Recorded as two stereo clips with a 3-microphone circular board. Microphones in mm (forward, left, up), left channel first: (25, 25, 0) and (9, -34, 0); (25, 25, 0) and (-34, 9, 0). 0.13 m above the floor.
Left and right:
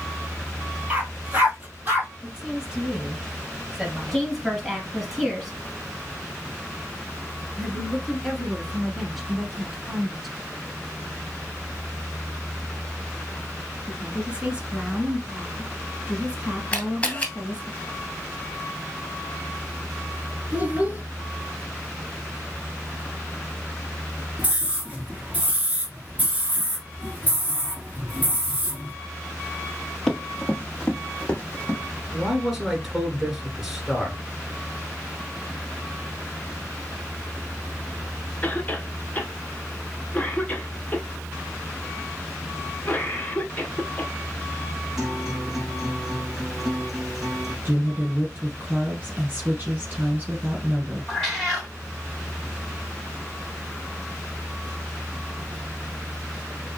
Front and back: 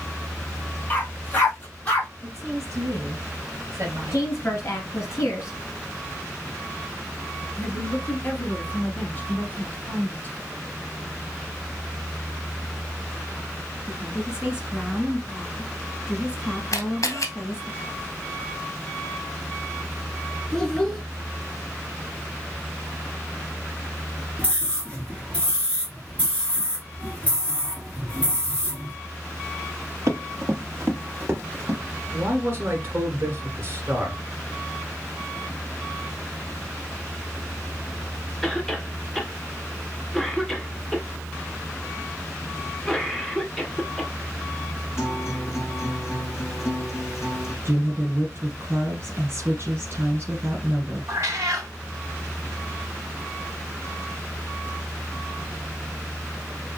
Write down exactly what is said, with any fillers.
It seems to you, said Mom. Jane's first act was tears. I've been looking everywhere from the bench and I can't find it. He painted his face brown and black, drew his cat all over his face. Lulu. Why wasn't I told this at the start? Jim had been whipped with clubs and switches times without number.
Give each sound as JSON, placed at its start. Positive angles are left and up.
{"t": 0.9, "sound": "a dog barking", "azimuth_deg": -40, "distance_m": 1.4}
{"t": 2.2, "sound": "a woman speaking", "azimuth_deg": 180, "distance_m": 1.9}
{"t": 4.1, "sound": "a woman speaking", "azimuth_deg": -25, "distance_m": 3.5}
{"t": 7.6, "sound": "a woman speaking", "azimuth_deg": -15, "distance_m": 1.2}
{"t": 13.9, "sound": "a woman speaking", "azimuth_deg": -125, "distance_m": 1.4}
{"t": 16.7, "sound": "a camera shutter", "azimuth_deg": 10, "distance_m": 1.3}
{"t": 20.5, "sound": "a child speaking", "azimuth_deg": -60, "distance_m": 1.3}
{"t": 24.4, "sound": "a scream", "azimuth_deg": -45, "distance_m": 2.0}
{"t": 30.1, "sound": "running footsteps", "azimuth_deg": 160, "distance_m": 1.6}
{"t": 32.1, "sound": "a man speaking", "azimuth_deg": 170, "distance_m": 2.0}
{"t": 38.4, "sound": "a cough", "azimuth_deg": 100, "distance_m": 1.3}
{"t": 45.0, "sound": "a guitar", "azimuth_deg": -25, "distance_m": 4.0}
{"t": 47.6, "sound": "a woman speaking", "azimuth_deg": -155, "distance_m": 1.8}
{"t": 51.1, "sound": "a cat meowing", "azimuth_deg": 155, "distance_m": 2.5}